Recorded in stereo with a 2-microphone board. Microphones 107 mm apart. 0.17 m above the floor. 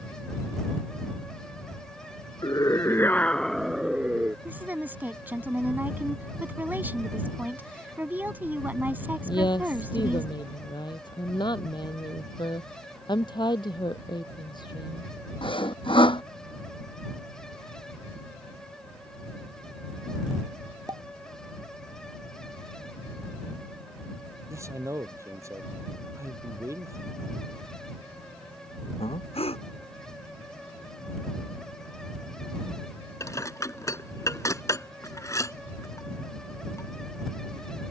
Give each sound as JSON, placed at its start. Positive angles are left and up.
{"t": 2.4, "sound": "a scream", "side_deg": 45}
{"t": 4.5, "sound": "a woman speaking", "side_deg": -20}
{"t": 9.2, "sound": "a woman speaking", "side_deg": 45}
{"t": 15.4, "sound": "sawing", "side_deg": 55}
{"t": 20.9, "sound": "a pop", "side_deg": -45}
{"t": 24.5, "sound": "a man speaking", "side_deg": -30}
{"t": 29.0, "sound": "breathing", "side_deg": 75}
{"t": 33.2, "sound": "dishes clattering", "side_deg": 30}